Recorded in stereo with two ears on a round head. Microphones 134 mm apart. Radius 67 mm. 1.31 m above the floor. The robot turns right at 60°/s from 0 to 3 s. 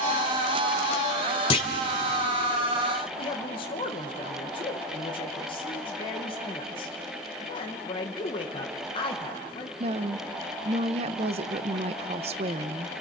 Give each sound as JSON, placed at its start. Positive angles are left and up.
{"t": 1.5, "sound": "a clunk", "side_deg": 40, "distance_m": 1.2}
{"t": 3.2, "sound": "a man speaking", "side_deg": 35, "distance_m": 1.5}
{"t": 9.8, "sound": "a woman speaking", "side_deg": -45, "distance_m": 0.7}